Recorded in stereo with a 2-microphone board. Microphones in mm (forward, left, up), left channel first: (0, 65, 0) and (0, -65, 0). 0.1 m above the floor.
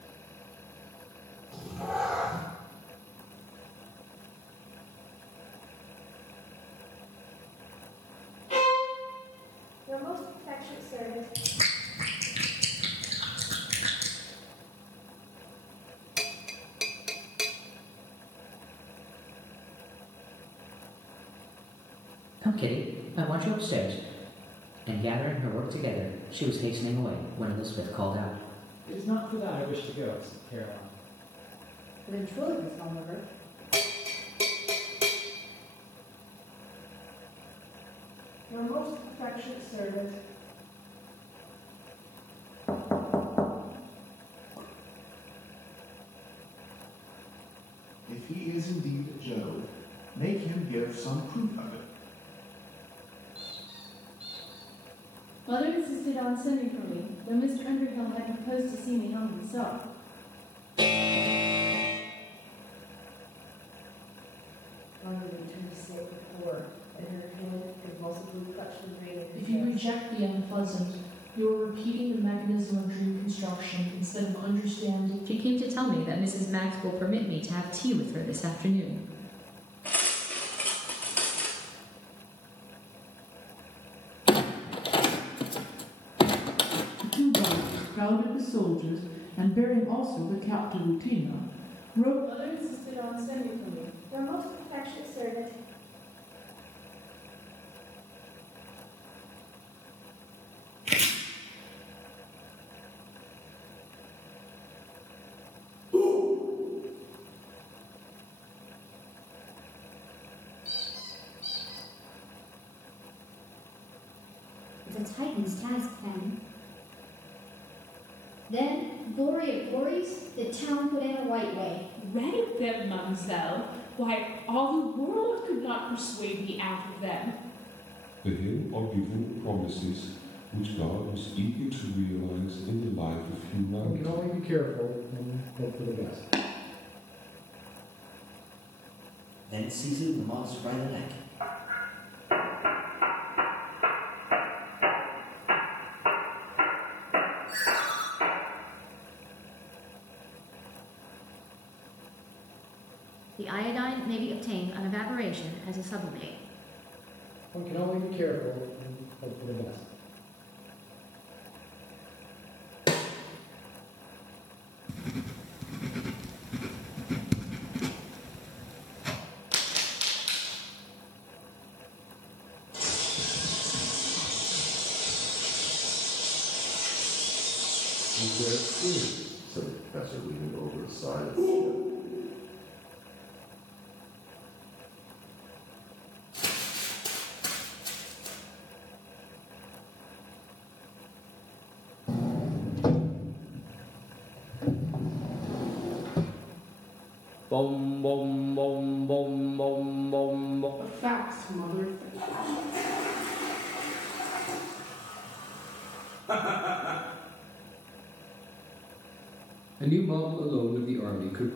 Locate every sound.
1.5 s a cat meowing: 5° right (ahead or behind), 1.2 m
8.5 s a violin: 65° left (ahead or behind), 2 m
9.9 s a woman speaking: 25° right (ahead or behind), 2.5 m
11.3 s chewing: 60° right (ahead or behind), 1.0 m
16.2 s a bell: 5° right (ahead or behind), 0.6 m
22.4 s a man speaking: 40° right (ahead or behind), 2.0 m
28.9 s a man speaking: 60° left (ahead or behind), 3.5 m
32.1 s a woman speaking: 5° left (ahead or behind), 2 m
33.7 s a bell: 55° right (ahead or behind), 1.9 m
38.5 s a woman speaking: 45° left (ahead or behind), 4.5 m
42.7 s knocking: 20° left (ahead or behind), 1.0 m
44.6 s a pop: 35° left (ahead or behind), 1.9 m
48.1 s a man speaking: 60° left (ahead or behind), 4.5 m
53.4 s a squeak: 55° right (ahead or behind), 2 m
55.5 s a woman speaking: 40° left (ahead or behind), 3.5 m
60.8 s a buzzer: 35° right (ahead or behind), 0.9 m
65.0 s a woman speaking: 55° left (ahead or behind), 4.5 m
69.3 s a woman speaking: 50° right (ahead or behind), 3.5 m
75.3 s a woman speaking: 20° right (ahead or behind), 1.3 m
79.8 s cutlery clinking: 15° left (ahead or behind), 1.1 m
84.3 s a clunk: 45° left (ahead or behind), 0.5 m
87.0 s a woman speaking: 30° left (ahead or behind), 2 m
92.2 s a woman speaking: 65° right (ahead or behind), 4.5 m
94.1 s a woman speaking: 45° right (ahead or behind), 2.5 m
100.9 s chopping: 65° right (ahead or behind), 1.3 m
105.9 s a shout: 10° right (ahead or behind), 2.5 m
110.7 s a squeak: 80° left, 3.5 m
114.9 s a woman speaking: 30° right (ahead or behind), 1.8 m
118.5 s a woman speaking: 65° left (ahead or behind), 4 m
122.0 s a woman speaking: 55° left (ahead or behind), 2 m
128.2 s a man speaking: 65° left (ahead or behind), 2.5 m
133.8 s a man speaking: 10° left (ahead or behind), 1.9 m
136.3 s tapping: 35° right (ahead or behind), 0.9 m
139.5 s a man speaking: 45° right (ahead or behind), 2.5 m
141.4 s hammering: 70° right (ahead or behind), 3 m
147.5 s a ringtone: 50° left (ahead or behind), 2.5 m
153.4 s a woman speaking: 5° right (ahead or behind), 1.1 m
157.5 s a man speaking: 65° left (ahead or behind), 3 m
162.9 s a snare drum: 40° left (ahead or behind), 1.2 m
164.9 s writing: centre (ahead or behind), 0.8 m
169.5 s a pop: 60° right (ahead or behind), 2.5 m
172.7 s a bird: 50° left (ahead or behind), 3 m
178.1 s a man speaking: 10° right (ahead or behind), 1.6 m
181.3 s a shout: 25° right (ahead or behind), 2.5 m
186.3 s crumpling: 40° left (ahead or behind), 1.9 m
192.1 s a sliding door: 35° left (ahead or behind), 0.9 m
197.5 s singing: 15° left (ahead or behind), 0.5 m
200.8 s a woman speaking: 55° right (ahead or behind), 2.5 m
202.1 s a toilet flushing: 45° left (ahead or behind), 1.6 m
206.3 s laughter: 35° right (ahead or behind), 2.5 m
209.8 s a man speaking: 20° right (ahead or behind), 1.4 m